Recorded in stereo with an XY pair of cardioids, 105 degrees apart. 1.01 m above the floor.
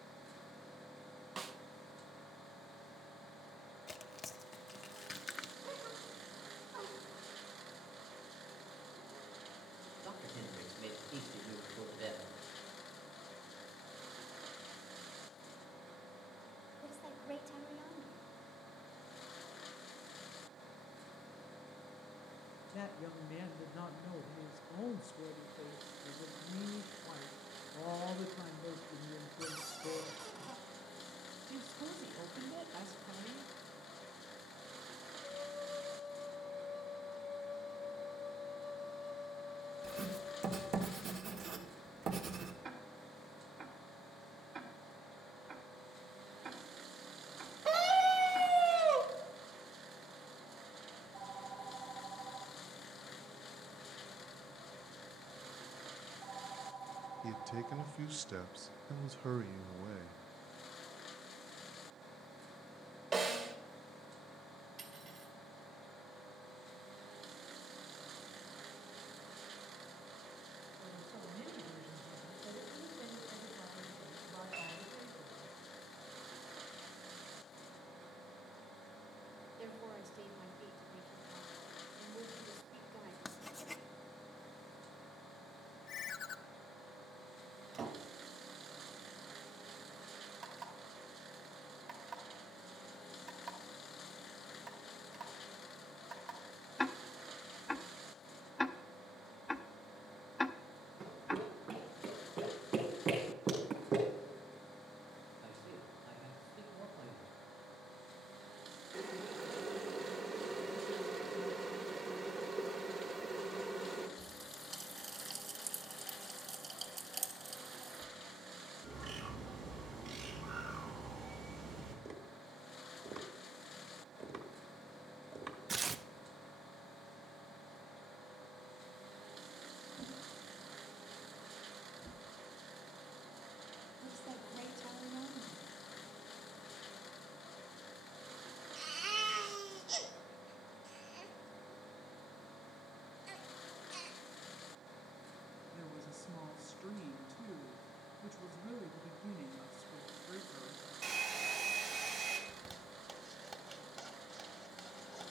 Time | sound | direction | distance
1.4 | a snare drum | 35° right | 0.6 m
3.9 | tearing paper | 35° left | 0.8 m
5.6 | a gasp | 65° right | 5.5 m
10.0 | a man speaking | 70° right | 3 m
16.8 | a woman speaking | 5° right | 1.1 m
22.7 | a woman speaking | 65° left | 0.7 m
29.4 | a cupboard door | 15° right | 1.6 m
31.5 | a woman speaking | 65° right | 1.5 m
35.2 | a flute | 25° left | 1.0 m
39.8 | writing | 65° right | 1.8 m
42.6 | ticking | 50° right | 2 m
47.6 | a scream | 55° right | 1.7 m
51.0 | a phone ringing | 55° right | 3 m
57.2 | a man speaking | 50° right | 0.5 m
63.1 | a snare drum | 40° right | 2 m
64.8 | cutlery clinking | 60° right | 2.5 m
70.8 | a woman speaking | 55° right | 4.5 m
74.5 | a piano | 60° right | 5 m
79.6 | a woman speaking | 40° right | 1.9 m
83.2 | writing | 15° left | 0.8 m
85.9 | a ringtone | 65° left | 0.8 m
87.7 | a door slam | 45° right | 4.5 m
90.4 | an alarm clock | 50° right | 3 m
96.8 | ticking | 15° left | 0.7 m
101.0 | running footsteps | 50° right | 4.5 m
105.4 | a man speaking | 70° right | 1.7 m
108.9 | boiling | 30° right | 1.6 m
114.2 | a pop | 40° right | 1.5 m
118.8 | a bird | 70° right | 3 m
122.0 | tapping | 50° right | 1.5 m
125.7 | tearing paper | 30° right | 0.6 m
130.0 | a whoosh | 25° right | 1.4 m
134.0 | a woman speaking | 50° right | 2.0 m
138.8 | a baby crying | 50° right | 2 m
145.7 | a woman speaking | 20° right | 1.8 m
151.0 | a hair dryer | 60° right | 3.5 m
152.5 | a zipper | 25° right | 1.6 m